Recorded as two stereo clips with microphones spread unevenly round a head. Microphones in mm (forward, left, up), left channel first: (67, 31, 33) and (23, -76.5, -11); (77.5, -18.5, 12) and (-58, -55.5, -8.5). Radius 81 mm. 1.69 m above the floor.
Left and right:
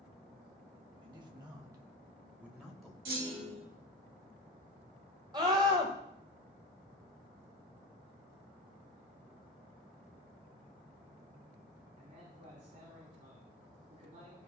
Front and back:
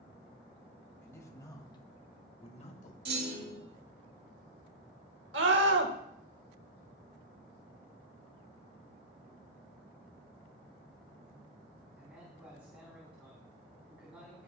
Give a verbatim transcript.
And if not, would not believe. Ah! A man who had a stammering tongue, who could not even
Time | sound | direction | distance
1.0 | a man speaking | 60° right | 2.5 m
3.0 | a clunk | 155° right | 4 m
5.3 | a scream | straight behind | 1.7 m
12.0 | a man speaking | 80° right | 3.5 m